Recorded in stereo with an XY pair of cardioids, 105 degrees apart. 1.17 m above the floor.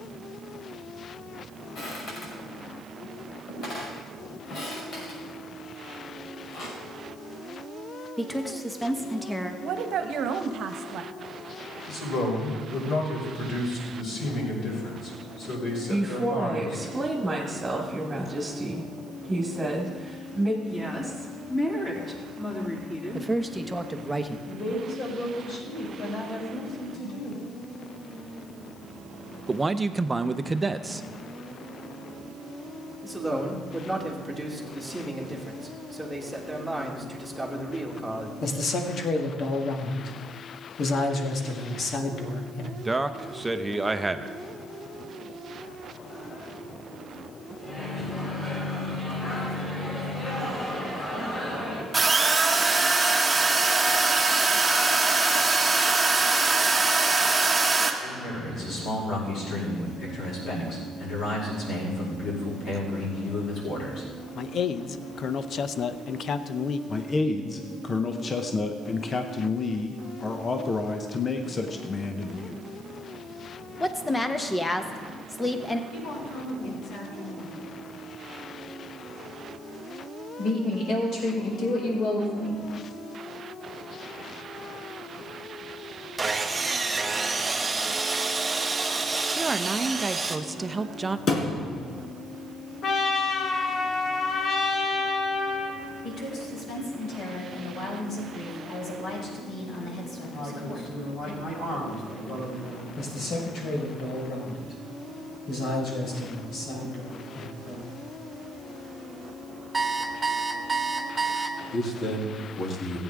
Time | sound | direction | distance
1.8 | footsteps | 60° left | 6 m
8.2 | a woman speaking | 10° left | 1.4 m
9.6 | a woman speaking | 65° right | 1.1 m
11.9 | a man speaking | 65° left | 5.5 m
15.9 | a woman speaking | 20° right | 2 m
20.6 | a woman speaking | 25° left | 3.5 m
23.1 | a man speaking | 5° right | 1.0 m
24.5 | a woman speaking | 55° left | 5.5 m
29.5 | a man speaking | 20° right | 0.6 m
33.0 | a man speaking | straight ahead | 2.5 m
38.4 | a man speaking | 55° left | 1.7 m
42.9 | a man speaking | 15° right | 0.7 m
47.6 | a microwave | 35° left | 3.5 m
51.9 | a drill | 20° right | 1.2 m
58.0 | a man speaking | 60° left | 5 m
64.3 | a man speaking | 60° left | 0.6 m
66.9 | a man speaking | 35° left | 0.9 m
73.8 | a woman speaking | 20° left | 1.1 m
75.9 | a woman speaking | 65° left | 5 m
80.4 | a woman speaking | 60° left | 4.5 m
86.2 | sawing | 20° right | 0.8 m
89.4 | a woman speaking | 20° right | 0.7 m
91.3 | a thud | 50° left | 3 m
92.8 | a trumpet | 50° left | 1.5 m
96.0 | a woman speaking | 70° left | 5.5 m
100.3 | a man speaking | 65° left | 6 m
103.0 | a man speaking | 70° left | 4.5 m
109.7 | an alarm clock | 15° right | 1.0 m
111.7 | a man speaking | 50° left | 2.5 m